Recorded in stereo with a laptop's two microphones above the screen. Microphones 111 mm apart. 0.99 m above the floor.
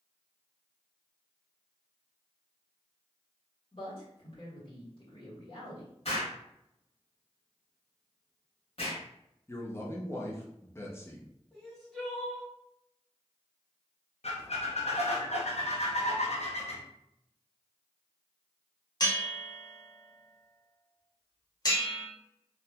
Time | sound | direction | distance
3.7 | a man speaking | 50° left (ahead or behind) | 1.6 m
6.0 | an explosion | 65° left (ahead or behind) | 1.4 m
9.5 | a man speaking | 25° left (ahead or behind) | 0.8 m
11.5 | crying | 5° left (ahead or behind) | 0.8 m
14.2 | a squeak | 70° left (ahead or behind) | 0.6 m
19.0 | a bell | 35° left (ahead or behind) | 0.8 m